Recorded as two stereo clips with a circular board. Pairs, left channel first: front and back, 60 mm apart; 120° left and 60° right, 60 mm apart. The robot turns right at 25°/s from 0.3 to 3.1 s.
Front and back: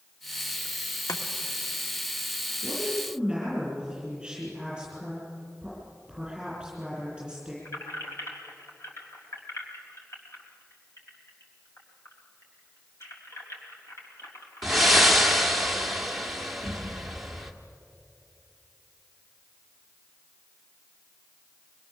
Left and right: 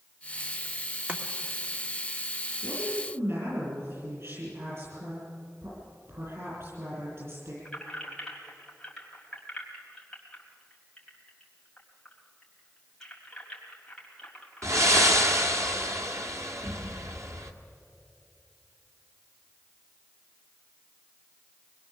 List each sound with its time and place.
1.1 s chopping: straight ahead, 1.6 m; by 1.2 s 5° left, 1.6 m
2.6 s a woman speaking: 115° right, 9 m; by 7.5 s 100° right, 9 m
7.7 s keys jangling: 40° left, 3.5 m
14.6 s breathing: 90° right, 1.5 m